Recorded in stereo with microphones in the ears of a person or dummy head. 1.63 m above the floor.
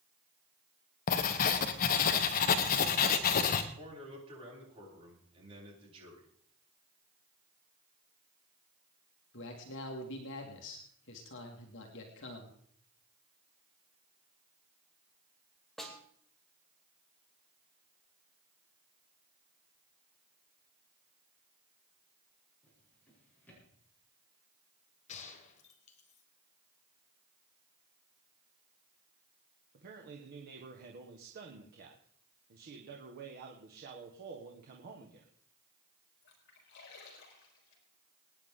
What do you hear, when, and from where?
1.1 s writing: 45° left (ahead or behind), 1.3 m
3.7 s a man speaking: 30° right (ahead or behind), 8 m
9.3 s a man speaking: 65° left (ahead or behind), 2.5 m
15.8 s a snare drum: centre (ahead or behind), 2.5 m
22.6 s a drawer: 10° left (ahead or behind), 6.5 m
25.1 s a gunshot: 40° left (ahead or behind), 1.8 m
29.7 s a man speaking: 55° right (ahead or behind), 1.7 m
36.2 s a splash: 60° left (ahead or behind), 4.5 m